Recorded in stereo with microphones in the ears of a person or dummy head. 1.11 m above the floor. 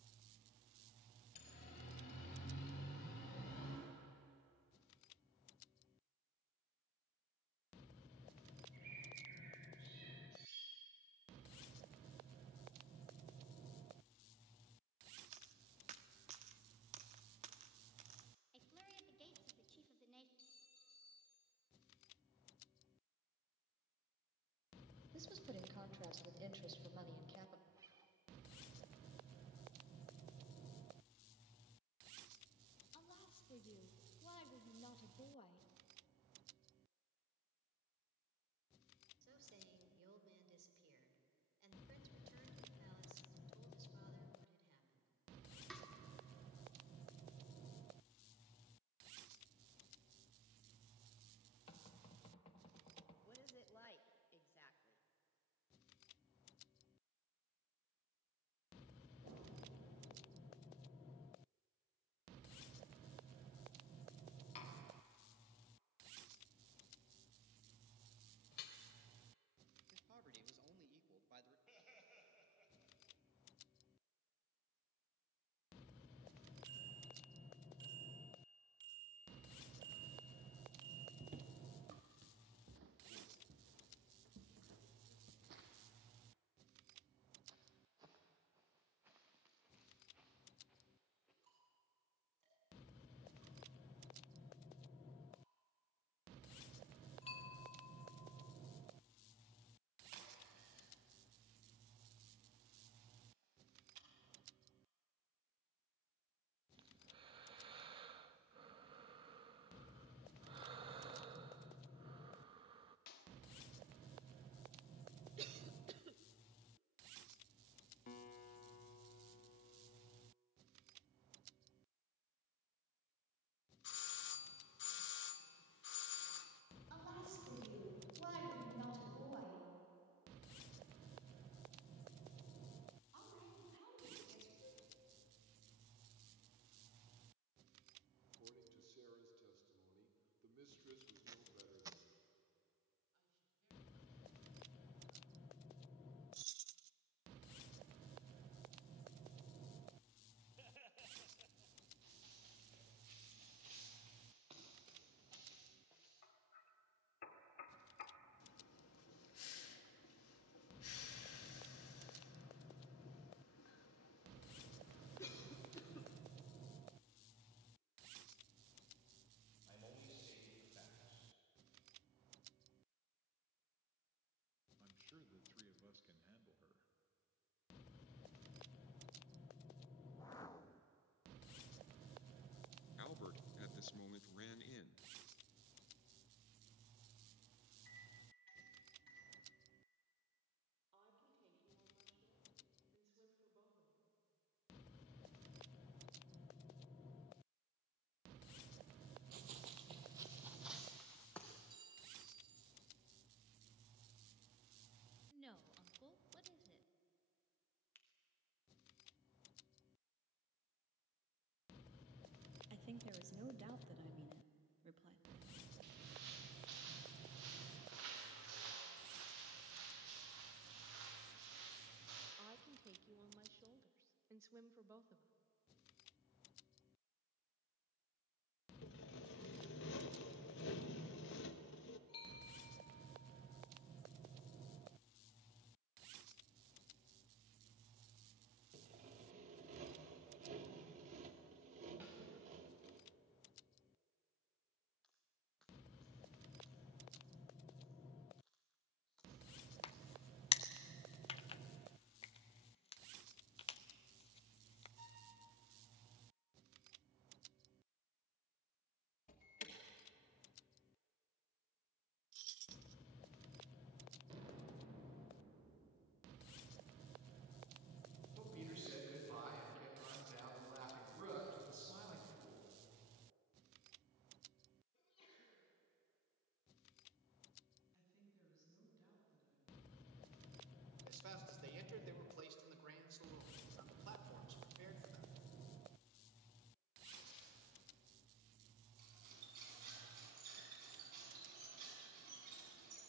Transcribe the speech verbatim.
A flurry at the gates of the chief of the nation. This was put in contrast with interest for money and capital. Alas for you! Why were you not a boy? So saying, the old man disappeared, and the prince returned to the palace and told his father what had happened. What is it like, exactly? His poverty was only equaled by the... Alas for you! Why were you not a boy? All right, well tell me, answer me. According to Sarah's testimony, the mistress was no better than... I should very much like to hear her account. I'm only stating the facts. I'm sure the three of us can handle her. Albert, at this moment, ran in. I can take you on my shoulders and swim for both of us. No, Uncle. What is it? I think there is no doubt that I mean it, replied Brandon. I can take you on my shoulders and swim for both of us. So Peter said goodbye and kept on down the Laughing Brook to the Smiling Pool. I think there is no doubt that I mean it. As fast as they entered, they were placed in the grand saloon and found the platforms prepared for them.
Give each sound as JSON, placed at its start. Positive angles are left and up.
{"t": 1.4, "sound": "a siren", "side_deg": 40, "distance_m": 4.0}
{"t": 8.7, "sound": "a bird", "side_deg": -55, "distance_m": 7.5}
{"t": 15.3, "sound": "a dropped coin", "side_deg": -35, "distance_m": 1.0}
{"t": 18.5, "sound": "a woman speaking", "side_deg": 5, "distance_m": 2.0}
{"t": 20.4, "sound": "a clink", "side_deg": 5, "distance_m": 3.0}
{"t": 25.1, "sound": "a woman speaking", "side_deg": -25, "distance_m": 2.5}
{"t": 27.7, "sound": "a guitar", "side_deg": -15, "distance_m": 0.9}
{"t": 32.9, "sound": "a woman speaking", "side_deg": 30, "distance_m": 1.5}
{"t": 39.2, "sound": "a woman speaking", "side_deg": -60, "distance_m": 3.5}
{"t": 45.7, "sound": "tapping", "side_deg": 0, "distance_m": 2.0}
{"t": 51.7, "sound": "knocking", "side_deg": 30, "distance_m": 1.4}
{"t": 53.2, "sound": "a woman speaking", "side_deg": 15, "distance_m": 1.5}
{"t": 59.2, "sound": "an explosion", "side_deg": -85, "distance_m": 9.5}
{"t": 64.5, "sound": "tapping", "side_deg": 35, "distance_m": 2.5}
{"t": 68.5, "sound": "dripping", "side_deg": 55, "distance_m": 2.5}
{"t": 69.9, "sound": "a man speaking", "side_deg": -45, "distance_m": 1.5}
{"t": 71.7, "sound": "laughter", "side_deg": -5, "distance_m": 5.5}
{"t": 76.6, "sound": "a bicycle bell", "side_deg": -20, "distance_m": 6.5}
{"t": 81.2, "sound": "footsteps", "side_deg": -25, "distance_m": 1.3}
{"t": 85.4, "sound": "footsteps", "side_deg": -55, "distance_m": 3.0}
{"t": 91.4, "sound": "ticking", "side_deg": -40, "distance_m": 9.5}
{"t": 97.2, "sound": "a bell", "side_deg": 35, "distance_m": 0.6}
{"t": 100.1, "sound": "a crack", "side_deg": -55, "distance_m": 4.5}
{"t": 106.7, "sound": "breathing", "side_deg": -25, "distance_m": 0.9}
{"t": 113.1, "sound": "a clap", "side_deg": 55, "distance_m": 1.6}
{"t": 115.4, "sound": "a cough", "side_deg": -35, "distance_m": 0.9}
{"t": 118.1, "sound": "a guitar", "side_deg": 45, "distance_m": 0.5}
{"t": 123.8, "sound": "a doorbell", "side_deg": 55, "distance_m": 1.0}
{"t": 126.9, "sound": "a woman speaking", "side_deg": -80, "distance_m": 8.5}
{"t": 133.1, "sound": "a woman speaking", "side_deg": -65, "distance_m": 7.5}
{"t": 134.6, "sound": "a flute", "side_deg": 45, "distance_m": 4.5}
{"t": 138.2, "sound": "a man speaking", "side_deg": -60, "distance_m": 2.5}
{"t": 141.2, "sound": "tape being pulled", "side_deg": -15, "distance_m": 0.6}
{"t": 143.1, "sound": "a woman speaking", "side_deg": -80, "distance_m": 8.0}
{"t": 146.3, "sound": "keys jangling", "side_deg": -70, "distance_m": 0.6}
{"t": 150.6, "sound": "laughter", "side_deg": -10, "distance_m": 1.1}
{"t": 152.0, "sound": "running footsteps", "side_deg": -60, "distance_m": 8.0}
{"t": 156.2, "sound": "hammering", "side_deg": 50, "distance_m": 1.8}
{"t": 158.4, "sound": "breathing", "side_deg": 85, "distance_m": 1.6}
{"t": 165.2, "sound": "a cough", "side_deg": 15, "distance_m": 2.5}
{"t": 169.7, "sound": "a man speaking", "side_deg": -25, "distance_m": 4.5}
{"t": 174.8, "sound": "a man speaking", "side_deg": -15, "distance_m": 1.1}
{"t": 180.0, "sound": "a whoosh", "side_deg": 20, "distance_m": 0.9}
{"t": 183.0, "sound": "a man speaking", "side_deg": 60, "distance_m": 0.6}
{"t": 187.8, "sound": "a microwave", "side_deg": -30, "distance_m": 6.0}
{"t": 190.9, "sound": "a woman speaking", "side_deg": -35, "distance_m": 5.0}
{"t": 199.3, "sound": "running footsteps", "side_deg": -40, "distance_m": 1.4}
{"t": 201.7, "sound": "a clink", "side_deg": -25, "distance_m": 0.7}
{"t": 205.3, "sound": "a woman speaking", "side_deg": 0, "distance_m": 1.2}
{"t": 207.9, "sound": "a finger snap", "side_deg": 10, "distance_m": 1.5}
{"t": 212.7, "sound": "a woman speaking", "side_deg": -35, "distance_m": 1.8}
{"t": 215.8, "sound": "footsteps", "side_deg": -55, "distance_m": 6.5}
{"t": 222.4, "sound": "a woman speaking", "side_deg": -15, "distance_m": 1.3}
{"t": 228.8, "sound": "sawing", "side_deg": 65, "distance_m": 1.3}
{"t": 232.1, "sound": "a bell", "side_deg": 30, "distance_m": 6.0}
{"t": 238.7, "sound": "sawing", "side_deg": -45, "distance_m": 1.8}
{"t": 242.0, "sound": "a snare drum", "side_deg": -10, "distance_m": 6.5}
{"t": 245.0, "sound": "a dropped coin", "side_deg": 5, "distance_m": 1.8}
{"t": 249.8, "sound": "a crack", "side_deg": 30, "distance_m": 0.5}
{"t": 255.0, "sound": "a violin", "side_deg": -75, "distance_m": 5.5}
{"t": 259.3, "sound": "an alarm", "side_deg": 40, "distance_m": 2.5}
{"t": 262.3, "sound": "keys jangling", "side_deg": -70, "distance_m": 0.6}
{"t": 264.3, "sound": "an explosion", "side_deg": -30, "distance_m": 5.0}
{"t": 268.4, "sound": "a man speaking", "side_deg": -40, "distance_m": 9.0}
{"t": 274.9, "sound": "a sneeze", "side_deg": 30, "distance_m": 8.0}
{"t": 277.9, "sound": "a woman speaking", "side_deg": -20, "distance_m": 9.5}
{"t": 281.1, "sound": "a man speaking", "side_deg": -75, "distance_m": 3.5}
{"t": 287.0, "sound": "tearing paper", "side_deg": 30, "distance_m": 7.0}
{"t": 289.0, "sound": "cutlery clinking", "side_deg": -50, "distance_m": 7.0}